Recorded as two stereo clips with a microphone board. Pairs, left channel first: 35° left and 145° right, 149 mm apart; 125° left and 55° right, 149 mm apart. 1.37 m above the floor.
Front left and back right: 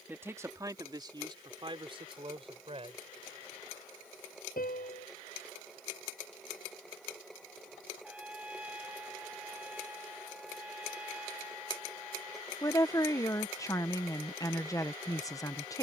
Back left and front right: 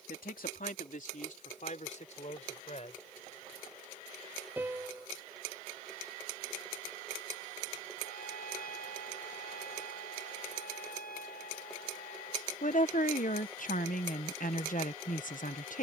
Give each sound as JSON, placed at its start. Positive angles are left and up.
{"t": 0.1, "sound": "a man speaking", "azimuth_deg": 135}
{"t": 4.6, "sound": "a piano", "azimuth_deg": 20}
{"t": 8.0, "sound": "a trumpet", "azimuth_deg": 130}
{"t": 12.6, "sound": "a woman speaking", "azimuth_deg": 100}